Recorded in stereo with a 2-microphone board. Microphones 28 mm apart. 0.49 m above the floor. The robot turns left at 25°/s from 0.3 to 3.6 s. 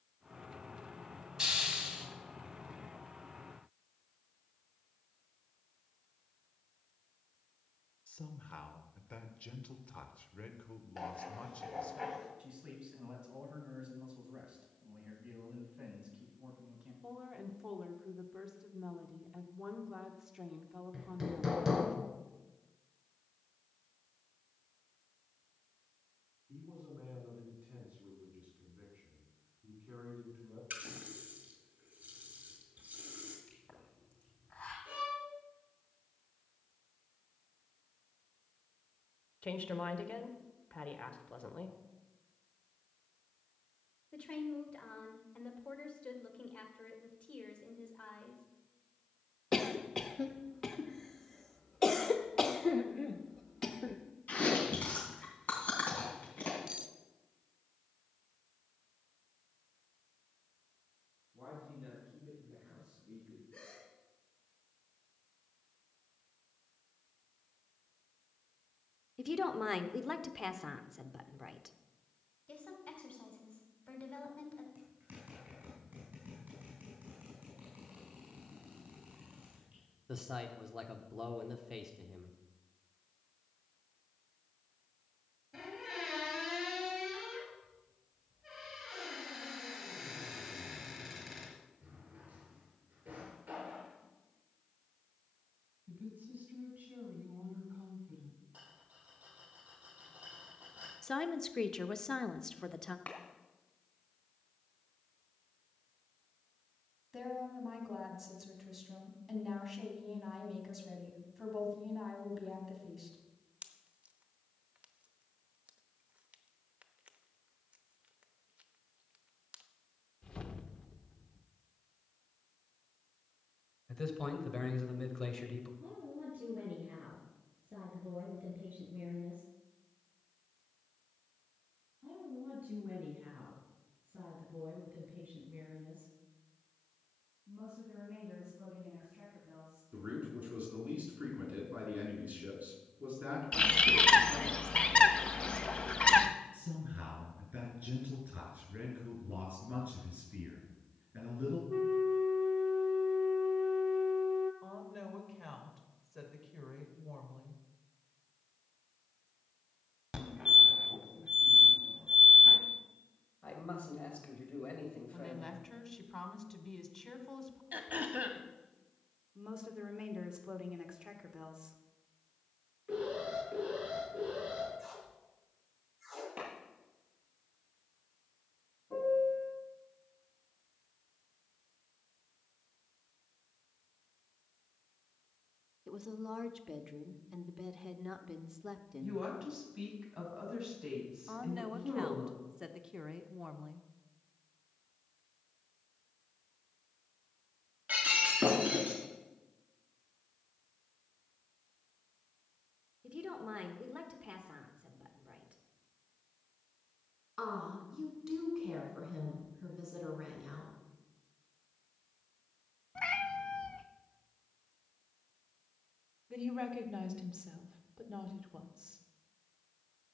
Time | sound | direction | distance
1.4 | a hiss | 15° right (ahead or behind) | 2.5 m
8.1 | a man speaking | 55° left (ahead or behind) | 1.2 m
11.0 | writing | 5° right (ahead or behind) | 2.5 m
12.4 | a man speaking | 35° right (ahead or behind) | 3.5 m
17.0 | a woman speaking | 15° right (ahead or behind) | 1.2 m
20.9 | hammering | 10° right (ahead or behind) | 2.5 m
26.5 | a man speaking | 50° right (ahead or behind) | 6 m
30.7 | a running tap | 65° right (ahead or behind) | 1.9 m
33.5 | a pop | 60° left (ahead or behind) | 5.5 m
34.9 | a violin | 65° right (ahead or behind) | 5 m
39.4 | a woman speaking | 55° left (ahead or behind) | 1.3 m
44.1 | a woman speaking | 50° left (ahead or behind) | 1.9 m
49.5 | a cough | 20° left (ahead or behind) | 0.9 m
54.3 | chewing | 70° left (ahead or behind) | 4 m
56.7 | cutlery clinking | 25° right (ahead or behind) | 0.7 m
61.3 | a man speaking | 45° right (ahead or behind) | 5.5 m
63.5 | a gasp | 50° left (ahead or behind) | 5 m
69.2 | a woman speaking | 5° right (ahead or behind) | 0.9 m
72.5 | a woman speaking | 60° left (ahead or behind) | 3 m
74.8 | a zipper | 70° right (ahead or behind) | 5 m
80.1 | a man speaking | 15° right (ahead or behind) | 1.0 m
85.5 | a squeak | centre (ahead or behind) | 4.5 m
91.8 | a drawer | 65° right (ahead or behind) | 5 m
95.9 | a woman speaking | 75° right (ahead or behind) | 3.5 m
98.5 | a rattle | 55° right (ahead or behind) | 7 m
101.0 | a woman speaking | 15° left (ahead or behind) | 0.8 m
103.1 | a clap | 55° left (ahead or behind) | 3 m
107.1 | a woman speaking | centre (ahead or behind) | 3 m
113.6 | a pop | 55° right (ahead or behind) | 0.8 m
120.2 | a whoosh | 35° left (ahead or behind) | 0.7 m
123.9 | a man speaking | 20° left (ahead or behind) | 1.9 m
125.8 | a woman speaking | 75° right (ahead or behind) | 8 m
132.0 | a woman speaking | 70° right (ahead or behind) | 7 m
137.5 | a woman speaking | 45° right (ahead or behind) | 5.5 m
139.9 | a man speaking | 55° right (ahead or behind) | 5 m
143.5 | a bird | 40° left (ahead or behind) | 0.9 m
146.5 | a man speaking | 70° right (ahead or behind) | 8 m
151.7 | a flute | 15° right (ahead or behind) | 1.3 m
154.6 | a woman speaking | centre (ahead or behind) | 2.5 m
160.1 | a fire alarm | 30° right (ahead or behind) | 1.9 m
163.4 | a man speaking | 65° left (ahead or behind) | 2.5 m
165.1 | a woman speaking | 10° left (ahead or behind) | 1.5 m
167.7 | throat clearing | 85° right | 1.3 m
169.3 | a woman speaking | 30° right (ahead or behind) | 1.4 m
172.9 | an alarm | 35° right (ahead or behind) | 6.5 m
174.8 | tape being pulled | centre (ahead or behind) | 4.5 m
176.4 | a clap | 45° right (ahead or behind) | 7.5 m
178.9 | a piano | 55° left (ahead or behind) | 3.5 m
185.9 | a woman speaking | 20° right (ahead or behind) | 0.9 m
189.0 | a woman speaking | 20° right (ahead or behind) | 3.5 m
191.3 | a woman speaking | 25° right (ahead or behind) | 0.7 m
197.9 | breaking glass | 60° right (ahead or behind) | 4 m
203.0 | a woman speaking | 45° right (ahead or behind) | 1.3 m
207.4 | a woman speaking | 10° right (ahead or behind) | 4.5 m
212.9 | a cat meowing | 35° left (ahead or behind) | 0.8 m
216.3 | a woman speaking | 30° right (ahead or behind) | 1.5 m